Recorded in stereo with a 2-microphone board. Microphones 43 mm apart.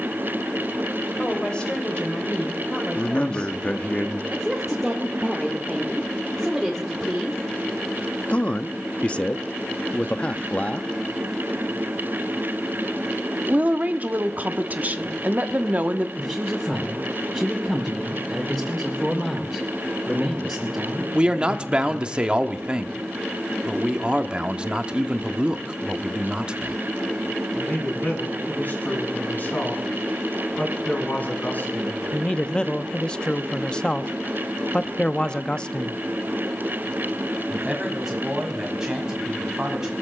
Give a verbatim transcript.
Oh, by stratagem, I mean, not by force. Remembered that he had... It's not exactly buy the thing. Some identity, please. Gone, he said, with a half laugh. We'll arrange a little competition and let them know in the... If she was afraid, she would come to me at a distance of four miles. Remain listening down. We are not bound to say all we think, but we are bound not even to look what we do not think. He needed little, it is true, for himself, but there was Augustine. He needed little, it is true, for himself, but there was Augustine. If ever there was a boy who had a chance of being a prodigy,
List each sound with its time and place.
1.2 s a woman speaking: 20° left (ahead or behind), 3.5 m
3.0 s a man speaking: 30° left (ahead or behind), 1.1 m
4.3 s a woman speaking: 5° right (ahead or behind), 1.6 m
8.3 s a man speaking: 25° left (ahead or behind), 0.6 m
13.5 s a woman speaking: 40° right (ahead or behind), 1.0 m
16.2 s a man speaking: 5° right (ahead or behind), 3 m
21.1 s a man speaking: 20° right (ahead or behind), 0.9 m
27.5 s a man speaking: 40° left (ahead or behind), 5.5 m
32.1 s a man speaking: 20° left (ahead or behind), 0.6 m
37.5 s a man speaking: 15° right (ahead or behind), 4.5 m